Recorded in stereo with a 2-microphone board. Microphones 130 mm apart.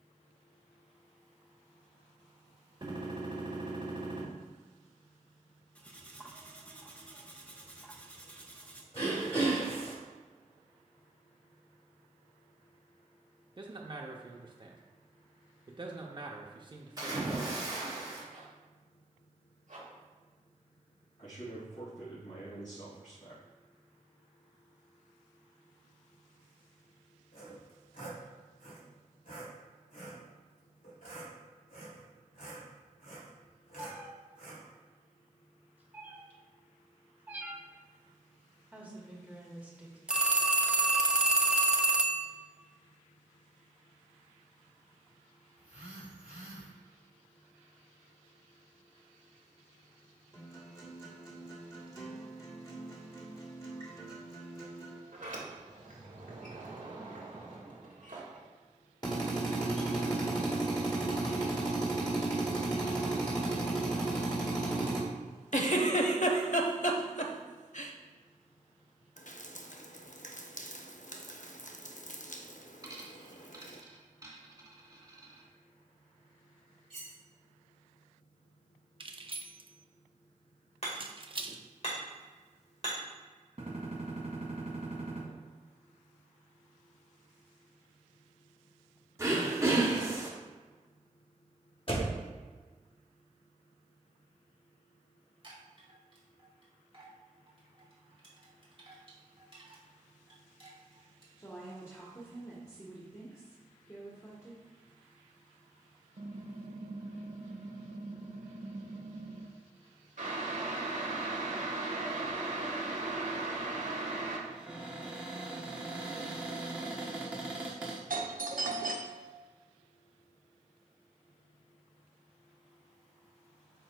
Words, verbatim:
It does not matter if you understand. It does not matter if you seem to fail. I should have forfeited my own self-respect. How's the vicar and this Dixie? So I have to talk with him and see what he thinks, Gail reflected.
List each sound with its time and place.
2.8 s a gunshot: 35° right (ahead or behind), 1.7 m
5.8 s cutlery clinking: 10° left (ahead or behind), 0.8 m
8.9 s throat clearing: 50° left (ahead or behind), 3 m
13.6 s a man speaking: 35° right (ahead or behind), 0.6 m
17.0 s a splash: 30° right (ahead or behind), 2.5 m
18.3 s a zipper: 70° right (ahead or behind), 2.5 m
21.2 s a man speaking: 75° left (ahead or behind), 2.5 m
27.3 s sawing: 70° left (ahead or behind), 2.5 m
33.8 s a cat meowing: 15° right (ahead or behind), 0.9 m
38.7 s a woman speaking: 10° right (ahead or behind), 1.5 m
40.1 s a phone ringing: 5° right (ahead or behind), 0.6 m
45.6 s a phone buzzing: 65° left (ahead or behind), 2 m
50.3 s a guitar: 25° left (ahead or behind), 1.5 m
55.1 s a sliding door: 70° right (ahead or behind), 1.6 m
59.0 s a drill: 35° left (ahead or behind), 1.7 m
65.5 s a giggle: 60° left (ahead or behind), 0.7 m
69.2 s dripping: 65° left (ahead or behind), 0.5 m
72.8 s a dropped coin: 25° right (ahead or behind), 1.7 m
76.9 s cutlery clinking: 70° right (ahead or behind), 2.5 m
79.0 s keys jangling: 40° right (ahead or behind), 0.6 m
80.8 s hammering: 50° left (ahead or behind), 3 m
83.6 s a gunshot: 50° right (ahead or behind), 1.7 m
89.2 s throat clearing: 20° right (ahead or behind), 1.3 m
91.9 s a door slam: 40° left (ahead or behind), 1.0 m
95.4 s a chime: 40° right (ahead or behind), 1.9 m
101.4 s a woman speaking: 25° left (ahead or behind), 1.1 m
106.2 s typing on a keyboard: 60° right (ahead or behind), 0.8 m
110.2 s boiling: 70° right (ahead or behind), 1.3 m
114.5 s a cupboard door: 10° right (ahead or behind), 1.5 m
118.1 s a doorbell: 85° right, 0.6 m